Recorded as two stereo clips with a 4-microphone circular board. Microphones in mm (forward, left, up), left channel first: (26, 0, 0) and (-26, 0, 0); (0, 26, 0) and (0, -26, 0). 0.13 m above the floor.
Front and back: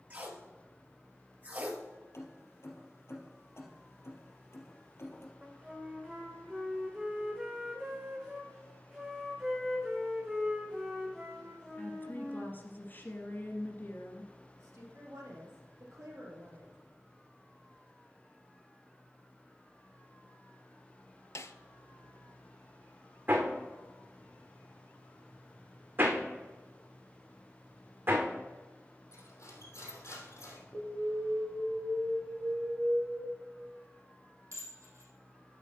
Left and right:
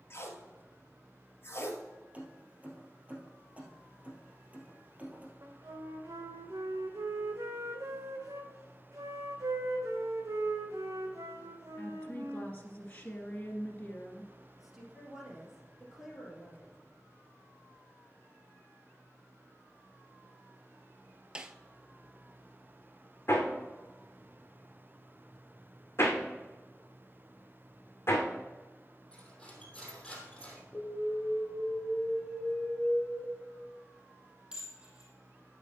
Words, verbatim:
Add three glasses of sherry and Madeira. The steeper one is, the clearer one is.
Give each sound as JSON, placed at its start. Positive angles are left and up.
{"t": 0.1, "sound": "tape being pulled", "azimuth_deg": 125, "distance_m": 1.6}
{"t": 2.1, "sound": "keys jangling", "azimuth_deg": -30, "distance_m": 1.9}
{"t": 5.4, "sound": "a flute", "azimuth_deg": -100, "distance_m": 1.6}
{"t": 11.8, "sound": "a woman speaking", "azimuth_deg": 35, "distance_m": 1.7}
{"t": 14.6, "sound": "a woman speaking", "azimuth_deg": -170, "distance_m": 2.5}
{"t": 21.4, "sound": "a snare drum", "azimuth_deg": -15, "distance_m": 0.5}
{"t": 23.3, "sound": "hammering", "azimuth_deg": 135, "distance_m": 2.0}
{"t": 29.1, "sound": "cutlery clinking", "azimuth_deg": 15, "distance_m": 2.5}
{"t": 30.7, "sound": "an alarm", "azimuth_deg": 60, "distance_m": 2.5}
{"t": 34.5, "sound": "dishes clattering", "azimuth_deg": -160, "distance_m": 3.0}